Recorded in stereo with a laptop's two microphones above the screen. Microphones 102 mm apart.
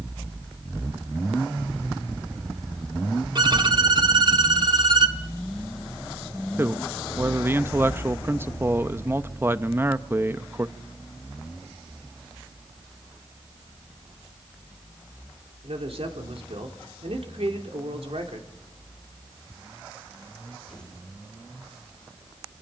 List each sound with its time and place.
3.4 s a violin: 50° right (ahead or behind), 1.6 m
6.6 s a man speaking: 20° right (ahead or behind), 0.9 m
15.6 s a man speaking: 75° right (ahead or behind), 3.5 m
20.6 s tearing paper: 5° left (ahead or behind), 10 m